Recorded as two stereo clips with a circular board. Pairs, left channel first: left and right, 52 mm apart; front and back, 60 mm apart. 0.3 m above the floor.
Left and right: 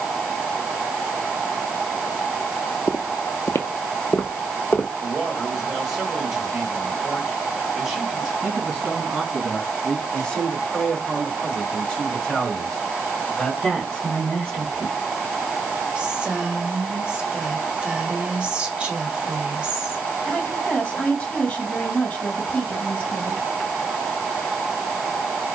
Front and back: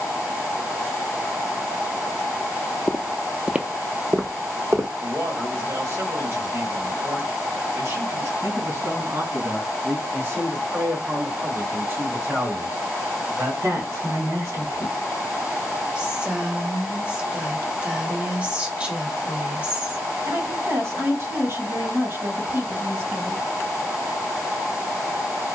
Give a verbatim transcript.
water was now several inches deep in the court, and she could think of the stone aqueduct reached and seemed to prey upon the public in two battalions. That That's my masterpiece. Sounds like Thaddeus Jeffries. I confess, I too should very much love the people in this cave.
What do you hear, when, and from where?
2.9 s footsteps: 65° left, 0.5 m; by 4.9 s 150° left, 1.2 m
5.0 s a man speaking: 175° right, 1.5 m
8.4 s a man speaking: 170° right, 2 m
10.1 s a man speaking: 155° left, 1.4 m
13.6 s a woman speaking: 160° left, 2.5 m
15.9 s a woman speaking: 135° right, 1.1 m
20.3 s a woman speaking: 150° left, 1.7 m